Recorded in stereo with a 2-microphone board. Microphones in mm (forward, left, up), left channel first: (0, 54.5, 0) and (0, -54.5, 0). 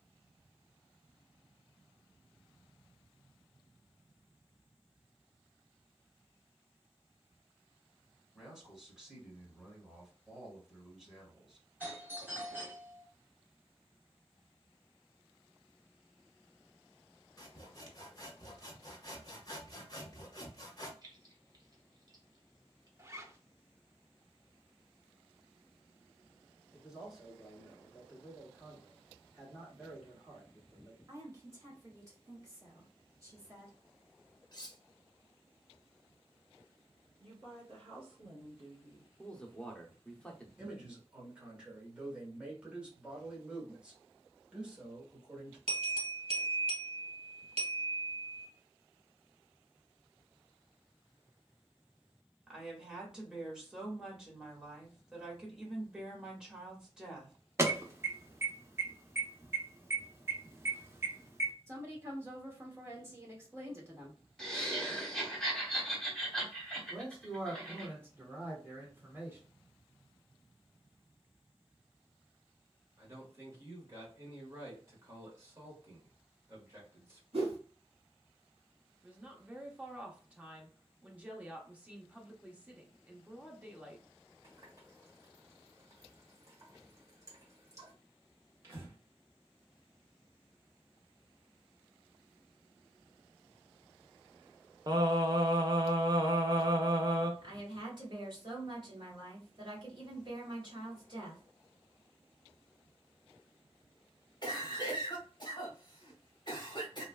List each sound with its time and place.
8.3 s a man speaking: 5° right (ahead or behind), 1.8 m
11.8 s a doorbell: 15° right (ahead or behind), 1.9 m
17.4 s sawing: 35° left (ahead or behind), 0.8 m
21.0 s keys jangling: 35° right (ahead or behind), 0.9 m
23.0 s a zipper: 25° right (ahead or behind), 0.5 m
26.7 s a man speaking: 5° right (ahead or behind), 1.1 m
31.1 s a woman speaking: 30° right (ahead or behind), 1.4 m
34.5 s cutlery clinking: 40° left (ahead or behind), 0.5 m
37.2 s a woman speaking: 50° right (ahead or behind), 1.6 m
39.2 s a man speaking: 10° left (ahead or behind), 0.7 m
40.6 s a man speaking: 10° right (ahead or behind), 1.3 m
45.7 s a bell: 60° right (ahead or behind), 2 m
52.5 s a woman speaking: 5° right (ahead or behind), 1.3 m
57.6 s an alarm: 25° right (ahead or behind), 0.7 m
61.7 s a woman speaking: 25° right (ahead or behind), 1.0 m
64.4 s laughter: 5° left (ahead or behind), 1.1 m
66.9 s a man speaking: 20° right (ahead or behind), 1.3 m
73.0 s a man speaking: 30° right (ahead or behind), 1.5 m
77.3 s a whoosh: 70° right (ahead or behind), 1.0 m
79.0 s a woman speaking: 15° right (ahead or behind), 0.8 m
84.4 s a running tap: 30° right (ahead or behind), 1.2 m
88.6 s breathing: 30° right (ahead or behind), 1.7 m
94.9 s singing: 40° right (ahead or behind), 0.5 m
97.4 s a woman speaking: 45° right (ahead or behind), 2 m
104.4 s a cough: 45° left (ahead or behind), 1.0 m